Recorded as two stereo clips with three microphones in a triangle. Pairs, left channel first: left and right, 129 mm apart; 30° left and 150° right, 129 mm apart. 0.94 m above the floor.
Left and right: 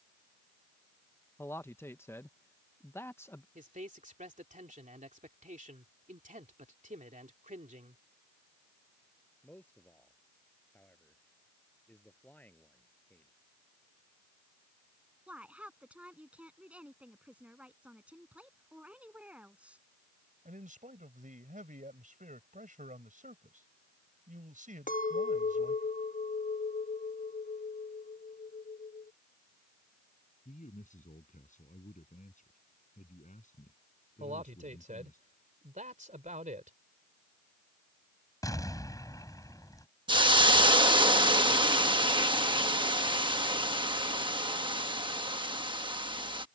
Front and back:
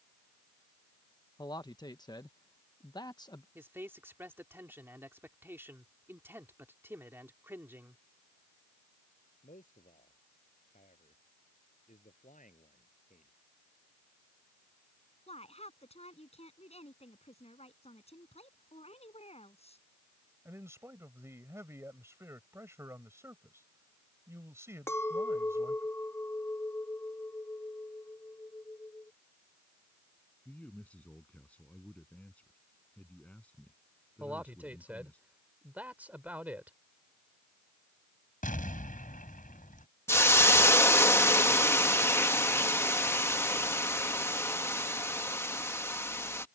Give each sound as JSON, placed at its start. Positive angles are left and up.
{"t": 1.4, "sound": "a man speaking", "azimuth_deg": 35}
{"t": 3.5, "sound": "a man speaking", "azimuth_deg": -75}
{"t": 9.4, "sound": "a man speaking", "azimuth_deg": 10}
{"t": 15.3, "sound": "a woman speaking", "azimuth_deg": -10}
{"t": 20.4, "sound": "a man speaking", "azimuth_deg": -80}
{"t": 24.9, "sound": "a clink", "azimuth_deg": 100}
{"t": 30.4, "sound": "a man speaking", "azimuth_deg": 110}
{"t": 34.2, "sound": "a man speaking", "azimuth_deg": -70}
{"t": 38.4, "sound": "an explosion", "azimuth_deg": 25}
{"t": 40.1, "sound": "a hiss", "azimuth_deg": -40}